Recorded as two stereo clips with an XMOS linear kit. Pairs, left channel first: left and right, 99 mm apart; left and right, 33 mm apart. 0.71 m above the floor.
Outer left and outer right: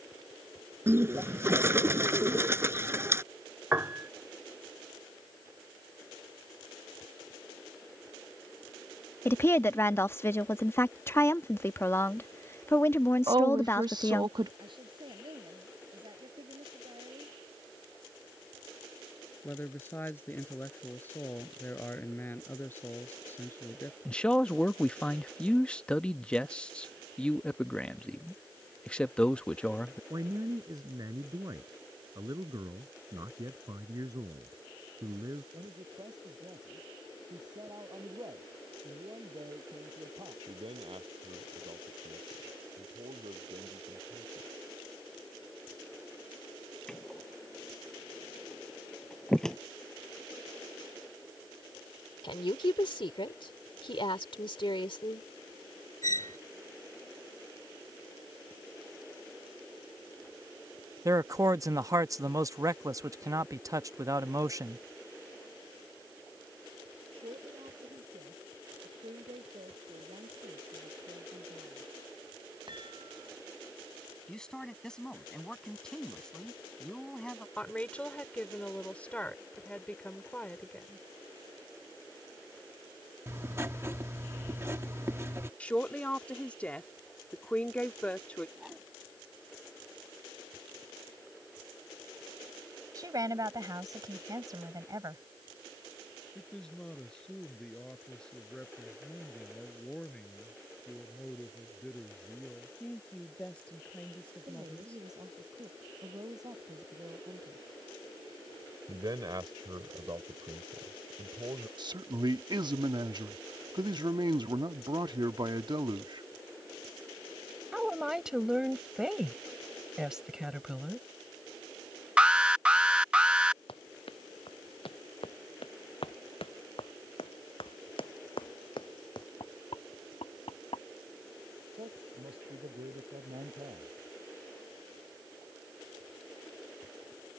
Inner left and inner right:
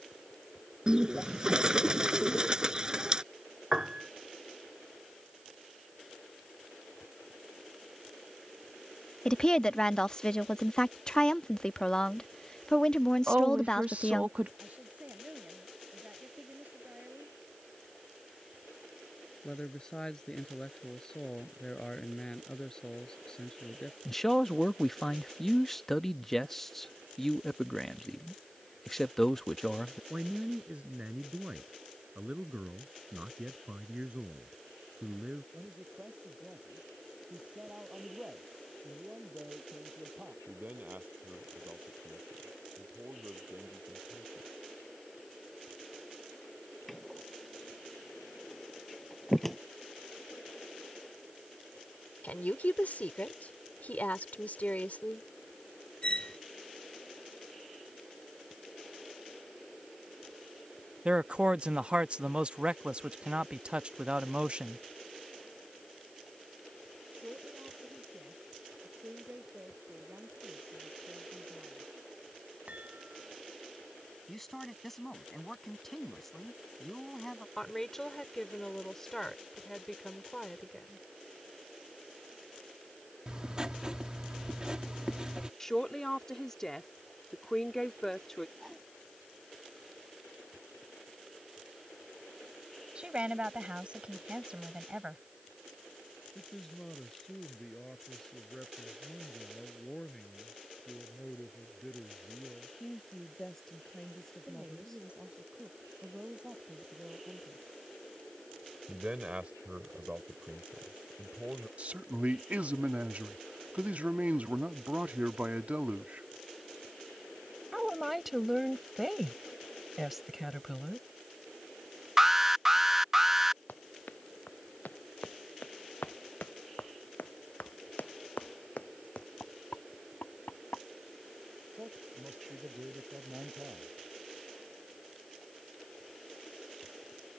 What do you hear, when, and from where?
0.9 s a bird: 25° right (ahead or behind)
3.7 s a piano: 20° right (ahead or behind)
9.2 s a woman speaking: 25° left (ahead or behind)
13.3 s a woman speaking: 50° right (ahead or behind)
14.6 s a woman speaking: 60° right (ahead or behind)
19.4 s a man speaking: 20° left (ahead or behind)
24.1 s a man speaking: 10° left (ahead or behind)
30.1 s a man speaking: 40° right (ahead or behind)
35.5 s a man speaking: 45° right (ahead or behind)
40.5 s a man speaking: 75° right (ahead or behind)
46.9 s a door slam: 5° left (ahead or behind)
52.2 s a woman speaking: 65° left (ahead or behind)
56.0 s a squeak: 30° left (ahead or behind)
61.0 s a man speaking: 35° right (ahead or behind)
67.1 s a man speaking: 85° right
72.7 s a chime: 55° right (ahead or behind)
74.3 s a man speaking: 5° left (ahead or behind)
77.6 s a woman speaking: 15° left (ahead or behind)
83.3 s writing: 30° right (ahead or behind)
85.6 s a man speaking: 15° left (ahead or behind)
88.6 s a whoosh: 5° right (ahead or behind)
93.0 s a woman speaking: 40° right (ahead or behind)
96.3 s a man speaking: 10° left (ahead or behind)
102.8 s a woman speaking: 10° left (ahead or behind)
104.5 s a woman speaking: 45° right (ahead or behind)
108.9 s a man speaking: 50° right (ahead or behind)
111.8 s a man speaking: 50° right (ahead or behind)
117.7 s a woman speaking: 5° right (ahead or behind)
122.2 s an alarm: 10° right (ahead or behind)
123.7 s running footsteps: 80° left; by 129.3 s 55° left (ahead or behind)
129.4 s knocking: 75° left (ahead or behind)
131.7 s a man speaking: 85° right